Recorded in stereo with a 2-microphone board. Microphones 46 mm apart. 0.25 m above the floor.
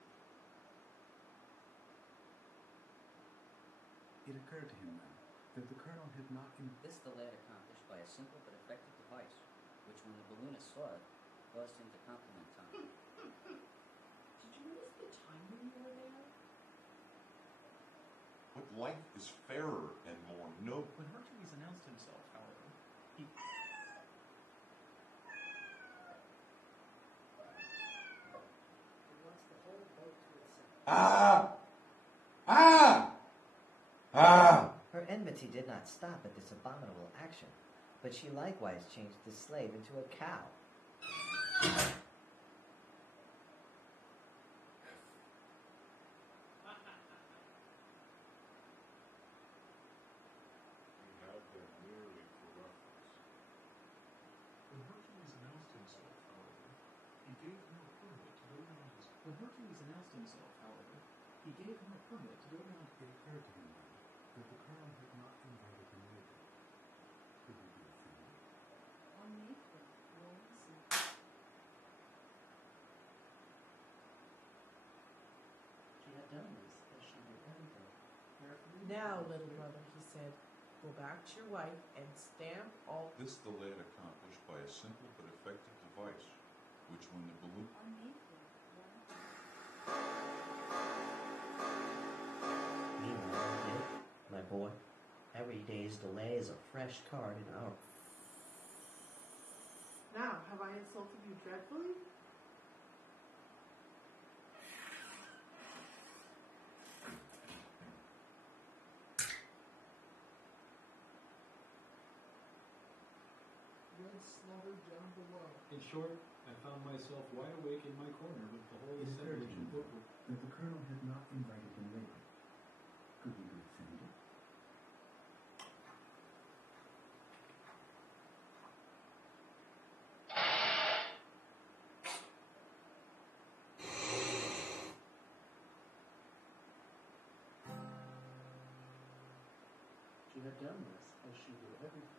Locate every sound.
4.3 s a man speaking: 5° left (ahead or behind), 1.3 m
6.8 s a man speaking: 20° left (ahead or behind), 1.2 m
12.7 s laughter: 25° left (ahead or behind), 2 m
14.4 s a woman speaking: 35° left (ahead or behind), 2.5 m
18.6 s a man speaking: 20° left (ahead or behind), 1.5 m
21.0 s a man speaking: 30° right (ahead or behind), 1.3 m
23.4 s a cat meowing: 50° right (ahead or behind), 1.7 m
29.1 s a man speaking: centre (ahead or behind), 2.5 m
30.9 s a scream: 35° left (ahead or behind), 1.3 m
34.9 s a man speaking: 20° left (ahead or behind), 1.0 m
41.0 s a door slam: 25° left (ahead or behind), 2.5 m
44.8 s whispering: 5° right (ahead or behind), 4 m
46.6 s laughter: centre (ahead or behind), 4 m
51.0 s a man speaking: 25° left (ahead or behind), 4 m
54.7 s a man speaking: 15° left (ahead or behind), 3.5 m
59.2 s a man speaking: 5° right (ahead or behind), 4 m
63.0 s a man speaking: 55° right (ahead or behind), 1.6 m
69.1 s a woman speaking: 10° left (ahead or behind), 4 m
70.9 s a clap: 10° left (ahead or behind), 2 m
76.0 s a woman speaking: centre (ahead or behind), 5.5 m
78.8 s a woman speaking: 5° right (ahead or behind), 1.0 m
83.2 s a man speaking: 10° right (ahead or behind), 1.2 m
87.7 s a woman speaking: 30° left (ahead or behind), 1.9 m
89.1 s a chime: 20° left (ahead or behind), 3.5 m
93.0 s a man speaking: 10° right (ahead or behind), 1.0 m
97.8 s keys jangling: centre (ahead or behind), 5.5 m
100.1 s a woman speaking: 35° right (ahead or behind), 2 m
104.5 s a cupboard door: 40° right (ahead or behind), 1.4 m
109.2 s a splash: 10° left (ahead or behind), 2.5 m
113.9 s a woman speaking: 25° left (ahead or behind), 4.5 m
115.7 s a man speaking: 30° left (ahead or behind), 2 m
119.0 s a man speaking: 10° left (ahead or behind), 3 m
125.6 s ticking: 20° left (ahead or behind), 3 m
130.3 s dishes clattering: 20° left (ahead or behind), 0.7 m
132.0 s tearing paper: 15° left (ahead or behind), 1.5 m
133.8 s snoring: centre (ahead or behind), 5.5 m
137.6 s a guitar: 45° right (ahead or behind), 1.8 m
140.3 s a woman speaking: 5° left (ahead or behind), 4.5 m